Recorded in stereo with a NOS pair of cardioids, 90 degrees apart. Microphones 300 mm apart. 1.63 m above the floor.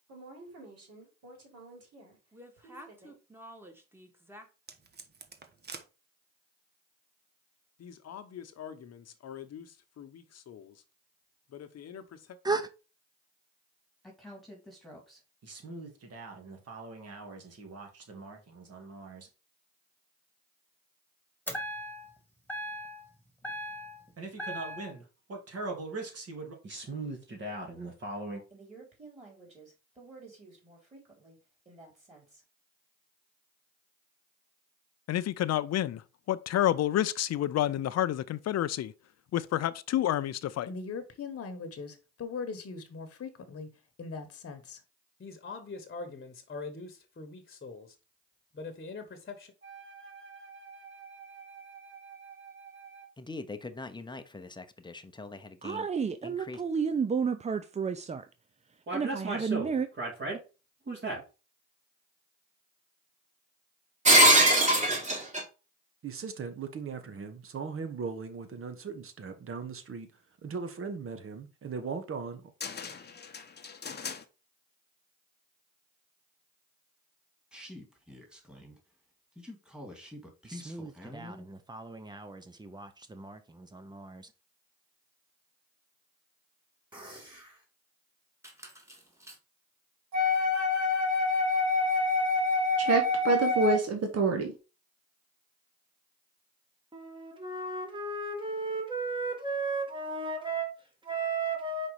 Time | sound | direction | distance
0.1 | a woman speaking | 55° right | 4.5 m
2.3 | a woman speaking | 10° right | 1.8 m
4.7 | tape being pulled | 35° right | 1.1 m
7.8 | a man speaking | 55° left | 1.0 m
12.4 | a gasp | 15° right | 0.6 m
14.0 | a woman speaking | straight ahead | 2 m
15.4 | a man speaking | 55° right | 2.5 m
21.5 | a chime | 5° left | 1.8 m
24.2 | a man speaking | 50° right | 3 m
26.6 | a man speaking | 40° right | 1.8 m
28.5 | a woman speaking | 20° right | 3.5 m
35.1 | a man speaking | 60° left | 0.5 m
40.7 | a woman speaking | 50° left | 1.2 m
45.2 | a man speaking | 30° left | 1.2 m
49.6 | a flute | 40° right | 1.8 m
53.2 | a man speaking | 15° left | 0.8 m
55.6 | a woman speaking | 25° right | 0.5 m
58.9 | a man speaking | 40° right | 3 m
64.0 | breaking glass | 25° right | 2.5 m
66.0 | a man speaking | 45° right | 1.3 m
72.6 | a cupboard door | 35° left | 0.9 m
77.5 | a man speaking | 5° right | 2.5 m
80.4 | a man speaking | 15° right | 0.7 m
86.9 | a gunshot | 15° right | 4 m
88.4 | a squeak | 10° right | 2.0 m
90.1 | a flute | 70° right | 2.5 m
92.8 | a woman speaking | 55° right | 1.5 m
96.9 | a flute | 15° right | 1.7 m